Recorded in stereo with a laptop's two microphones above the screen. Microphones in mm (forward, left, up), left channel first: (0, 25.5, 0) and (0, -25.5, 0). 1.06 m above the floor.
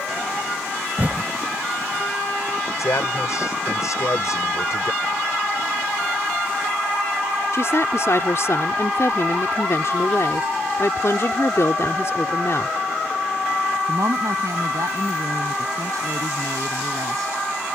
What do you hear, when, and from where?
1.0 s typing on a keyboard: 35° right (ahead or behind)
2.8 s a man speaking: 75° left (ahead or behind)
7.5 s a woman speaking: 60° left (ahead or behind)
13.9 s a woman speaking: 85° right